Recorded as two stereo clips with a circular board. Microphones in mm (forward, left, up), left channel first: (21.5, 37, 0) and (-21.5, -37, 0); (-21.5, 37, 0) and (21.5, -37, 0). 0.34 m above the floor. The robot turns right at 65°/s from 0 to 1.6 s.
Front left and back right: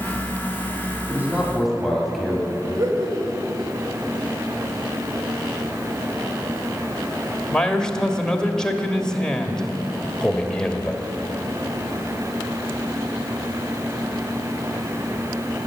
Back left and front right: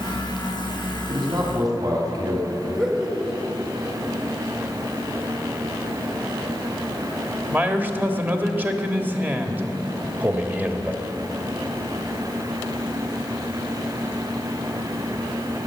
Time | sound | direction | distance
1.1 | a man speaking | 60° right | 1.8 m
2.8 | laughter | 140° right | 1.5 m
7.5 | a man speaking | 15° right | 1.3 m
10.2 | a man speaking | 10° right | 1.1 m